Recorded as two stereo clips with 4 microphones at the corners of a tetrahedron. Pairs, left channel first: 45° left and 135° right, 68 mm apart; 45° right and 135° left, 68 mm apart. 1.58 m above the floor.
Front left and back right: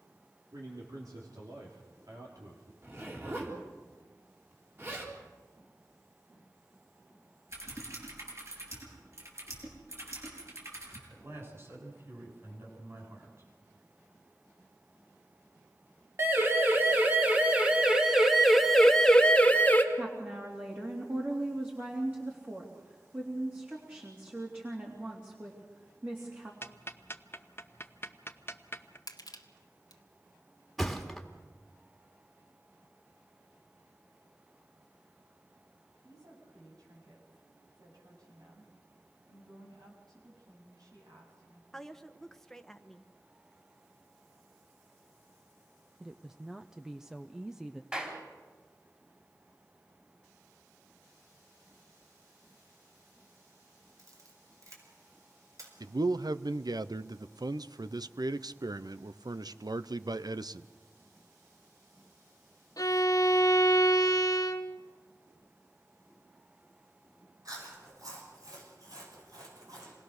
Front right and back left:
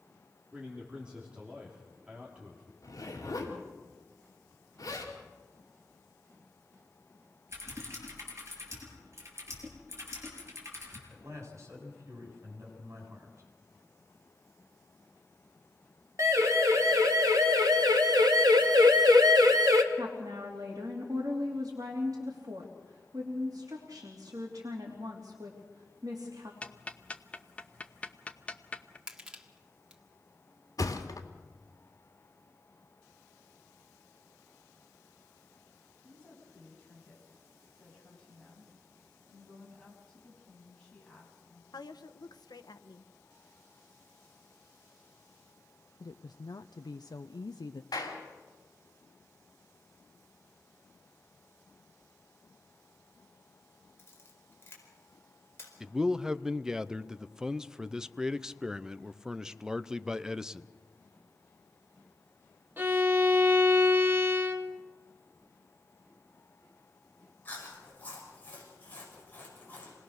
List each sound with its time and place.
0.5 s a man speaking: 150° right, 3 m
2.8 s a zipper: 80° right, 4.5 m
7.5 s typing on a keyboard: 175° right, 6.5 m
11.1 s a man speaking: 175° left, 8 m
16.2 s a siren: 175° left, 3.5 m; by 19.8 s 105° left, 2 m
20.0 s a woman speaking: 165° left, 3 m
26.6 s ticking: 15° left, 0.9 m
29.1 s crushing: 60° left, 1.8 m
30.8 s a thud: 45° right, 2 m
36.0 s a woman speaking: 120° right, 9.5 m
41.7 s a woman speaking: 40° right, 1.2 m
46.0 s a woman speaking: 50° right, 0.7 m
47.9 s a clap: 60° right, 4.5 m
54.0 s a camera shutter: 100° right, 4.5 m
55.8 s a man speaking: 145° right, 0.7 m
62.8 s a violin: 75° left, 1.2 m
67.5 s chewing: 110° right, 6.5 m